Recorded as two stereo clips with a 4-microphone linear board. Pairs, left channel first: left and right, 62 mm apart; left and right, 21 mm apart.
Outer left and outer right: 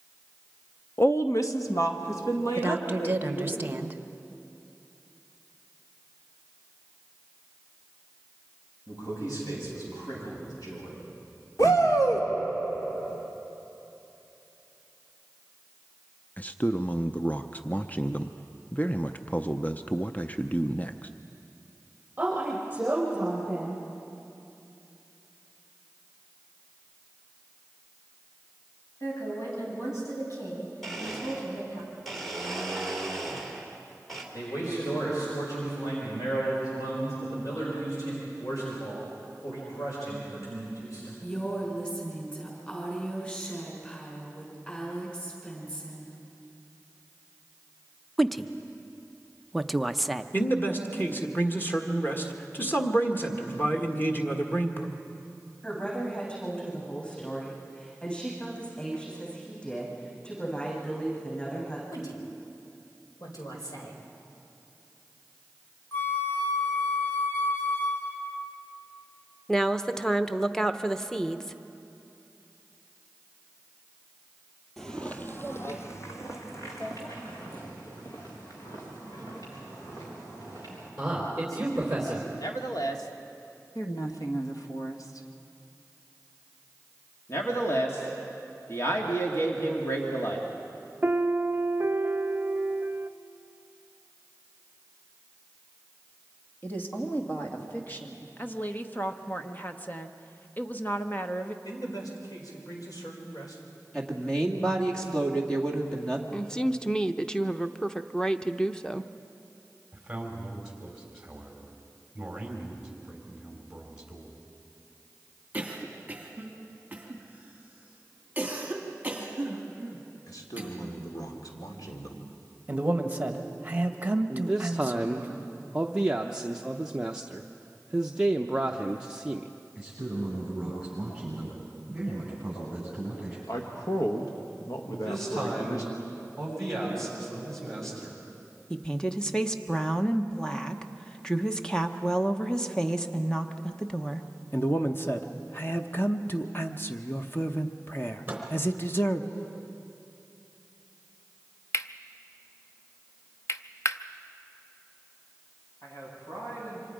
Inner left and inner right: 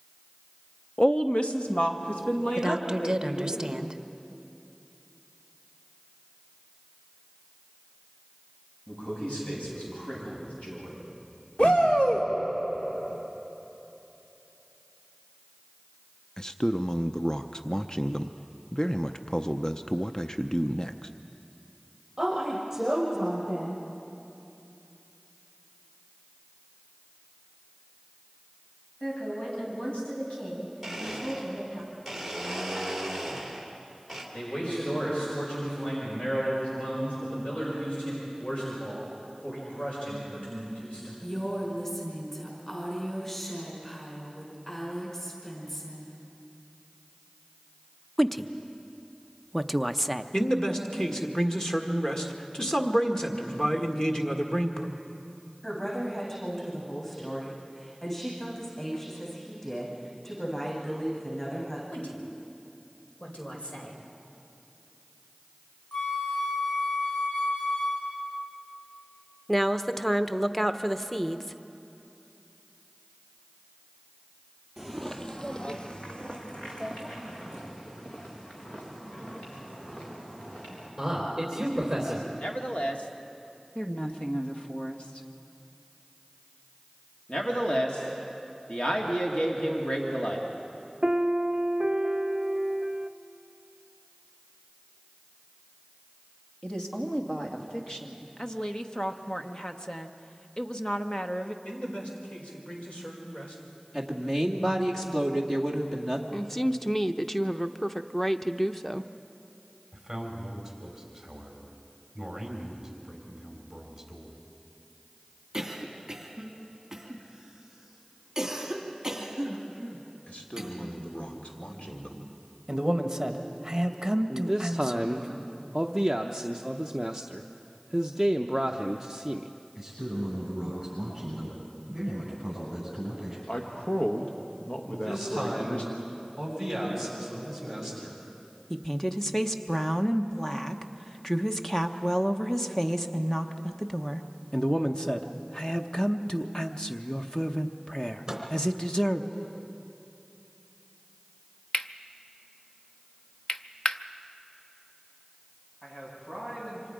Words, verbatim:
Old Missus Mop has been The laid up doctor did lately. understand. Cookie's face was crimpled with joy. I stood among the rocks watching them, very much puzzled as to what I should do next. Oh, I dote on them. Urkel went at once to the king and told him of help. They waged war at Scorching Flank and Maryland's bones, but the miller used him worst of all, for he crushed him between the two stones. You're listening to Audio Shed Pile with Alex Benson. Quinty, what do I say? In the best case, it brings a certain rest to some brain centers by engaging other brain pro. Her brother had told her the whole story, and she felt as anxious as he did to provide Lily with another hug. Quinty, what do I say? Now is the time to look out for the seeds. Ah, it's you, Professor. Nevertheless. They're nothing of the forest. Nevertheless, the idea gave him great delight. It is only by a fiction. As Lady Throckmorton had said, it was not a matter of... In the best case, it brings a certain rest. Had the main body exploded, there would have been nothing. It seems to me that you have a perfect right to do so. I found no explosives, however, nor any means of breaking down the bronze door. I stood among the rocks watching them. And the woman said, I have come to this answer. time of the absence of his master, his dame brought him to see me. I stood among the rocks watching them, very much puzzled as to what I should... I crawled, not without... This time of the absence of his master. He painted his face brown and black, drew his cap well over his face, and knocked at the door. And the woman said, I have come to answer your fervent prayer, as it deserved.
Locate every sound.
1.0 s a woman speaking: 35° left (ahead or behind), 0.7 m; by 3.5 s 60° left (ahead or behind), 4 m
2.5 s a woman speaking: 30° right (ahead or behind), 0.9 m
8.9 s a man speaking: 80° left, 8.5 m
11.6 s a shout: 70° left (ahead or behind), 3 m
16.4 s a man speaking: 25° left (ahead or behind), 0.5 m
22.2 s a woman speaking: 25° right (ahead or behind), 5.5 m
29.0 s a woman speaking: 55° left (ahead or behind), 9 m
30.8 s a blender: 5° left (ahead or behind), 3 m
34.3 s a man speaking: 75° left (ahead or behind), 5 m
41.2 s a woman speaking: 20° left (ahead or behind), 5 m
48.2 s a woman speaking: centre (ahead or behind), 0.7 m
50.3 s a man speaking: 35° left (ahead or behind), 1.7 m
55.6 s a woman speaking: 15° left (ahead or behind), 9 m
61.9 s a woman speaking: 85° left, 4.5 m
65.9 s a flute: 30° left (ahead or behind), 1.6 m
69.5 s a woman speaking: 10° left (ahead or behind), 0.8 m
74.8 s footsteps: 5° left (ahead or behind), 1.2 m; by 80.9 s 70° left (ahead or behind), 9 m
81.0 s a man speaking: 5° right (ahead or behind), 3.5 m
82.4 s a man speaking: 85° left, 2 m
83.8 s a woman speaking: 70° left (ahead or behind), 1.7 m
87.3 s a man speaking: 45° left (ahead or behind), 2 m
91.0 s a piano: 25° right (ahead or behind), 0.8 m
96.6 s a woman speaking: 35° left (ahead or behind), 2.5 m
98.4 s a woman speaking: 30° left (ahead or behind), 1.0 m
101.6 s a man speaking: 80° left, 4.5 m
103.9 s a woman speaking: 15° left (ahead or behind), 2 m
106.3 s a woman speaking: 10° left (ahead or behind), 0.7 m
109.9 s a man speaking: 10° right (ahead or behind), 4 m
115.5 s a cough: 25° right (ahead or behind), 2.5 m
120.3 s a man speaking: 85° left, 3 m
122.7 s a man speaking: 25° right (ahead or behind), 1.5 m
124.3 s a man speaking: 15° right (ahead or behind), 0.7 m
129.8 s a man speaking: 5° right (ahead or behind), 8 m
133.5 s a man speaking: 65° left (ahead or behind), 1.2 m
134.8 s a man speaking: 5° left (ahead or behind), 7.5 m
138.7 s a woman speaking: 15° left (ahead or behind), 1.0 m
144.5 s a man speaking: 35° left (ahead or behind), 0.8 m
148.3 s a microwave: 25° right (ahead or behind), 3.5 m
151.7 s cutlery clinking: 45° left (ahead or behind), 0.6 m
155.8 s a man speaking: 55° left (ahead or behind), 9.5 m